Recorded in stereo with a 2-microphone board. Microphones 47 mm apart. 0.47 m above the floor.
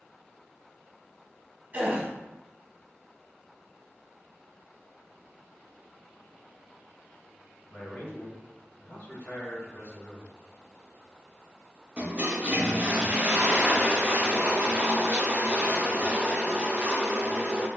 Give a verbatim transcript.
By arrangement, the house retired to the river.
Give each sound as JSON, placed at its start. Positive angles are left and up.
{"t": 1.7, "sound": "a gasp", "side_deg": -30, "distance_m": 1.2}
{"t": 7.7, "sound": "a man speaking", "side_deg": 60, "distance_m": 2.0}
{"t": 12.0, "sound": "a toilet flushing", "side_deg": -25, "distance_m": 0.7}